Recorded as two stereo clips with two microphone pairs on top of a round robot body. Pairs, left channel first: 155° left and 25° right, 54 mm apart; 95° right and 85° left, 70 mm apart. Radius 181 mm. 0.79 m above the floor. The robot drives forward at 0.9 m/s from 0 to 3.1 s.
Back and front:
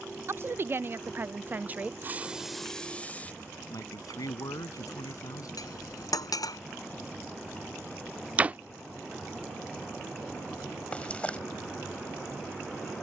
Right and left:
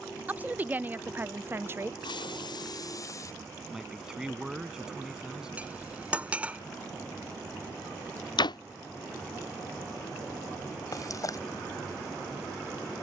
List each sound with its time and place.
0.3 s a woman speaking: 15° left; by 1.9 s 35° left
2.0 s a hiss: 80° right; by 3.3 s 140° right
3.7 s a man speaking: 165° left
5.6 s cutlery clinking: 155° left
8.4 s a door slam: 90° right
10.9 s frying: 135° right